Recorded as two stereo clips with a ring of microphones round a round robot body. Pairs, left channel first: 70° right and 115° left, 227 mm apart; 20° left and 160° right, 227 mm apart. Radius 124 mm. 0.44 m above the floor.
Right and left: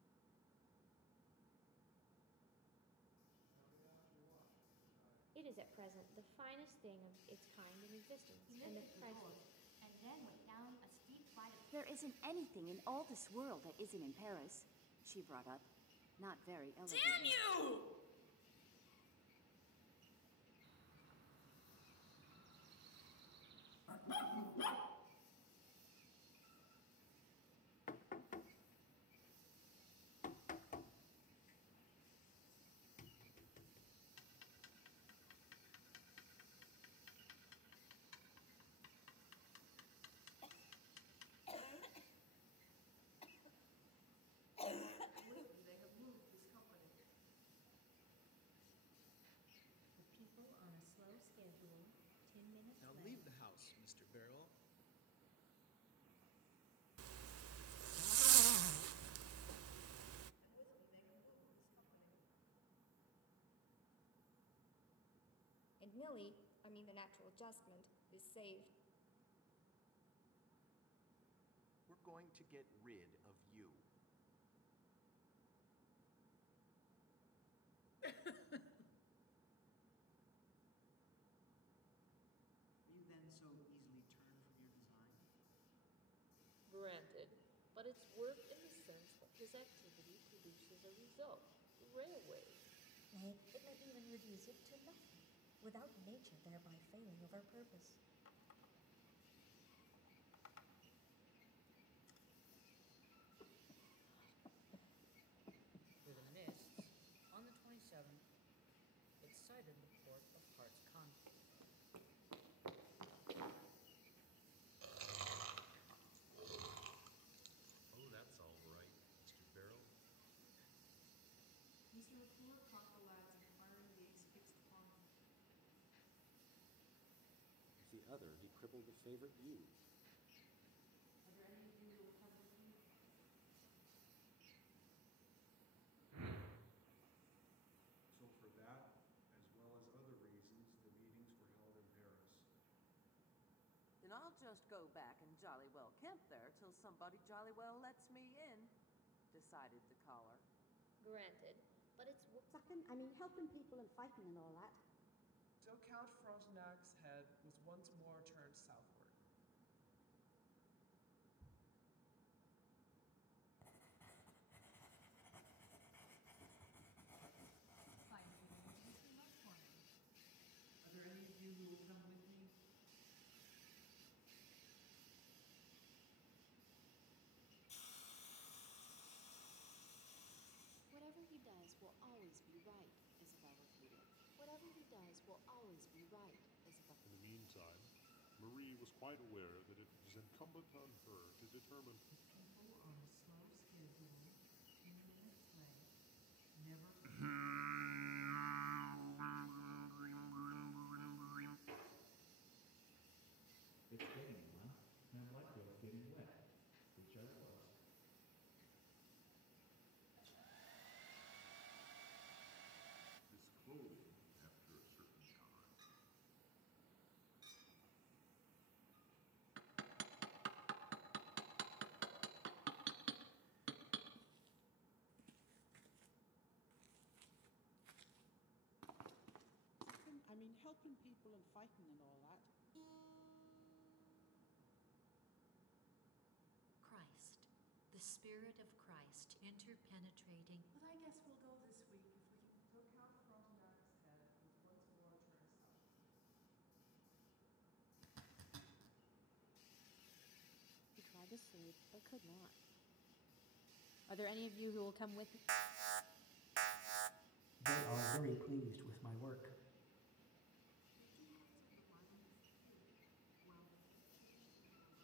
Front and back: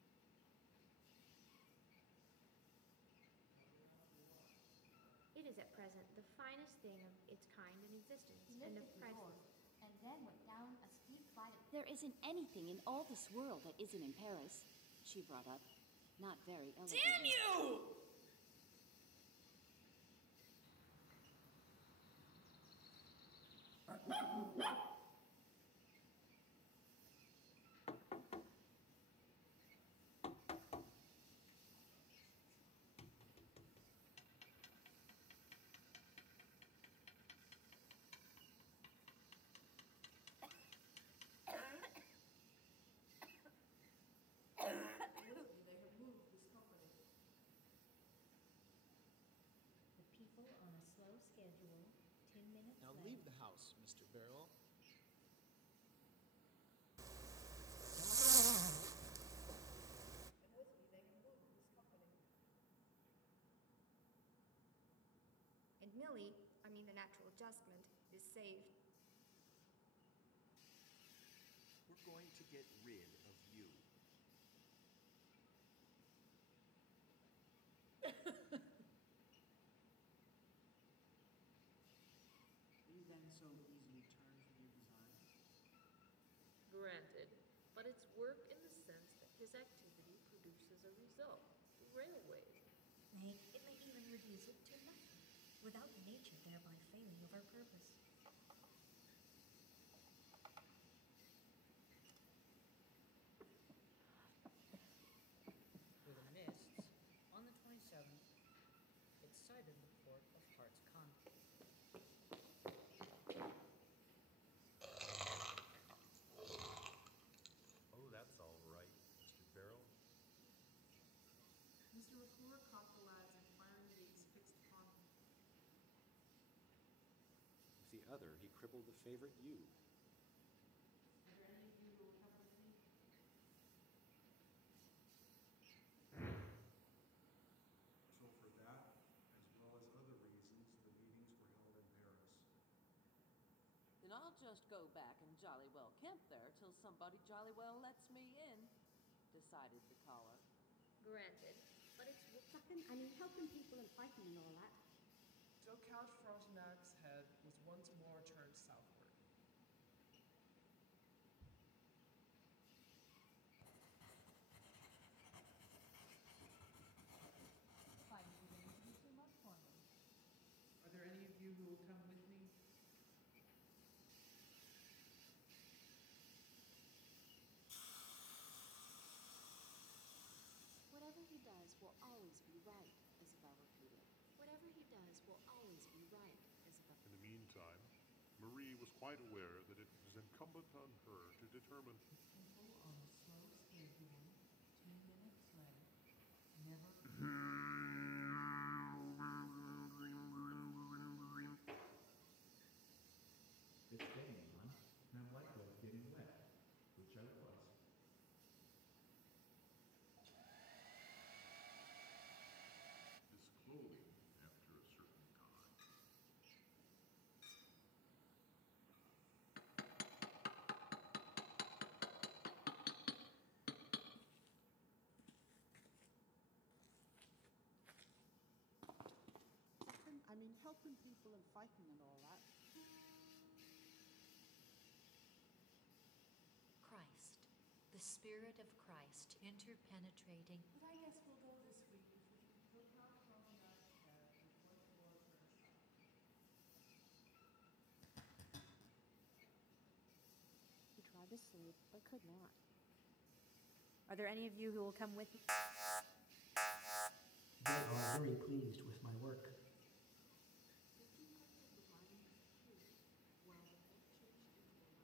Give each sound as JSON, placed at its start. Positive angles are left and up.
{"t": 3.5, "sound": "a man speaking", "azimuth_deg": 60, "distance_m": 9.5}
{"t": 5.3, "sound": "a woman speaking", "azimuth_deg": 175, "distance_m": 1.4}
{"t": 8.5, "sound": "a woman speaking", "azimuth_deg": 95, "distance_m": 4.0}
{"t": 11.7, "sound": "a woman speaking", "azimuth_deg": 175, "distance_m": 1.1}
{"t": 16.9, "sound": "a shout", "azimuth_deg": -100, "distance_m": 2.0}
{"t": 20.6, "sound": "a bird", "azimuth_deg": 70, "distance_m": 4.5}
{"t": 23.9, "sound": "a dog barking", "azimuth_deg": -70, "distance_m": 2.5}
{"t": 27.9, "sound": "knocking", "azimuth_deg": -30, "distance_m": 0.7}
{"t": 34.2, "sound": "ticking", "azimuth_deg": -40, "distance_m": 2.5}
{"t": 40.4, "sound": "a cough", "azimuth_deg": -85, "distance_m": 1.4}
{"t": 45.1, "sound": "a woman speaking", "azimuth_deg": 90, "distance_m": 6.0}
{"t": 50.0, "sound": "a woman speaking", "azimuth_deg": 80, "distance_m": 2.5}
{"t": 52.8, "sound": "a man speaking", "azimuth_deg": -100, "distance_m": 1.3}
{"t": 57.0, "sound": "a zipper", "azimuth_deg": 125, "distance_m": 0.8}
{"t": 60.4, "sound": "a woman speaking", "azimuth_deg": -35, "distance_m": 8.0}
{"t": 65.8, "sound": "a woman speaking", "azimuth_deg": -130, "distance_m": 1.9}
{"t": 71.9, "sound": "a man speaking", "azimuth_deg": 30, "distance_m": 1.3}
{"t": 78.0, "sound": "a giggle", "azimuth_deg": -95, "distance_m": 1.3}
{"t": 82.9, "sound": "a man speaking", "azimuth_deg": -45, "distance_m": 4.0}
{"t": 86.7, "sound": "a woman speaking", "azimuth_deg": 175, "distance_m": 1.9}
{"t": 93.1, "sound": "a woman speaking", "azimuth_deg": -175, "distance_m": 2.0}
{"t": 98.2, "sound": "a running tap", "azimuth_deg": -90, "distance_m": 2.0}
{"t": 103.4, "sound": "breathing", "azimuth_deg": -90, "distance_m": 1.2}
{"t": 106.0, "sound": "a man speaking", "azimuth_deg": 65, "distance_m": 1.8}
{"t": 111.3, "sound": "running footsteps", "azimuth_deg": 115, "distance_m": 1.7}
{"t": 114.8, "sound": "chewing", "azimuth_deg": 115, "distance_m": 3.0}
{"t": 117.9, "sound": "a man speaking", "azimuth_deg": 105, "distance_m": 2.5}
{"t": 121.9, "sound": "a woman speaking", "azimuth_deg": -10, "distance_m": 4.5}
{"t": 127.8, "sound": "a man speaking", "azimuth_deg": 115, "distance_m": 1.3}
{"t": 131.2, "sound": "a woman speaking", "azimuth_deg": 35, "distance_m": 5.0}
{"t": 136.1, "sound": "a whoosh", "azimuth_deg": 105, "distance_m": 3.0}
{"t": 138.1, "sound": "a man speaking", "azimuth_deg": 30, "distance_m": 7.0}
{"t": 144.0, "sound": "a woman speaking", "azimuth_deg": -10, "distance_m": 1.1}
{"t": 151.0, "sound": "a woman speaking", "azimuth_deg": 55, "distance_m": 1.5}
{"t": 152.5, "sound": "a woman speaking", "azimuth_deg": 5, "distance_m": 1.3}
{"t": 155.6, "sound": "a woman speaking", "azimuth_deg": 160, "distance_m": 3.0}
{"t": 161.4, "sound": "a thud", "azimuth_deg": -175, "distance_m": 4.0}
{"t": 163.6, "sound": "writing", "azimuth_deg": 15, "distance_m": 3.0}
{"t": 168.0, "sound": "a woman speaking", "azimuth_deg": -50, "distance_m": 3.0}
{"t": 170.8, "sound": "a woman speaking", "azimuth_deg": 115, "distance_m": 7.0}
{"t": 177.7, "sound": "a hiss", "azimuth_deg": -5, "distance_m": 6.0}
{"t": 180.9, "sound": "a woman speaking", "azimuth_deg": 145, "distance_m": 1.5}
{"t": 184.4, "sound": "a woman speaking", "azimuth_deg": -135, "distance_m": 1.7}
{"t": 187.1, "sound": "a man speaking", "azimuth_deg": -50, "distance_m": 1.2}
{"t": 192.1, "sound": "a woman speaking", "azimuth_deg": 90, "distance_m": 3.5}
{"t": 197.0, "sound": "singing", "azimuth_deg": 100, "distance_m": 0.9}
{"t": 201.7, "sound": "hammering", "azimuth_deg": 115, "distance_m": 7.5}
{"t": 203.9, "sound": "a man speaking", "azimuth_deg": 0, "distance_m": 6.5}
{"t": 210.2, "sound": "a hair dryer", "azimuth_deg": 150, "distance_m": 0.9}
{"t": 213.3, "sound": "a man speaking", "azimuth_deg": 35, "distance_m": 5.0}
{"t": 215.8, "sound": "a clink", "azimuth_deg": 40, "distance_m": 5.5}
{"t": 219.6, "sound": "hammering", "azimuth_deg": 70, "distance_m": 1.9}
{"t": 224.2, "sound": "footsteps", "azimuth_deg": 40, "distance_m": 2.5}
{"t": 229.8, "sound": "a woman speaking", "azimuth_deg": -100, "distance_m": 1.1}
{"t": 232.8, "sound": "a guitar", "azimuth_deg": 45, "distance_m": 6.5}
{"t": 236.8, "sound": "a woman speaking", "azimuth_deg": 115, "distance_m": 2.0}
{"t": 240.7, "sound": "a woman speaking", "azimuth_deg": 150, "distance_m": 4.0}
{"t": 242.7, "sound": "a woman speaking", "azimuth_deg": 70, "distance_m": 3.5}
{"t": 248.0, "sound": "a zipper", "azimuth_deg": 80, "distance_m": 3.0}
{"t": 251.0, "sound": "a woman speaking", "azimuth_deg": -20, "distance_m": 0.7}
{"t": 254.1, "sound": "a woman speaking", "azimuth_deg": -95, "distance_m": 0.8}
{"t": 255.5, "sound": "an alarm", "azimuth_deg": 115, "distance_m": 0.6}
{"t": 257.6, "sound": "a man speaking", "azimuth_deg": 15, "distance_m": 4.0}
{"t": 261.0, "sound": "a woman speaking", "azimuth_deg": -50, "distance_m": 4.0}